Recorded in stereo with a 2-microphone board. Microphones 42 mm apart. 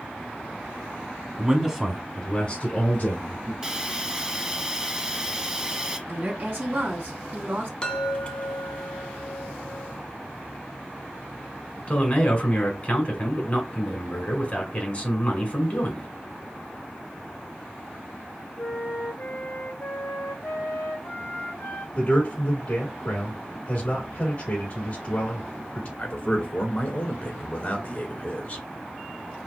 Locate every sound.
1.4 s a man speaking: 25° right (ahead or behind), 1.1 m; by 3.5 s 45° left (ahead or behind), 2 m
3.6 s a hiss: 20° right (ahead or behind), 1.0 m
6.1 s a woman speaking: 45° right (ahead or behind), 1.5 m
7.8 s a chime: 25° left (ahead or behind), 0.9 m
11.9 s a man speaking: 30° left (ahead or behind), 1.8 m
18.6 s a flute: 50° left (ahead or behind), 2 m
21.9 s a man speaking: 35° left (ahead or behind), 4 m
26.0 s a man speaking: 35° left (ahead or behind), 2 m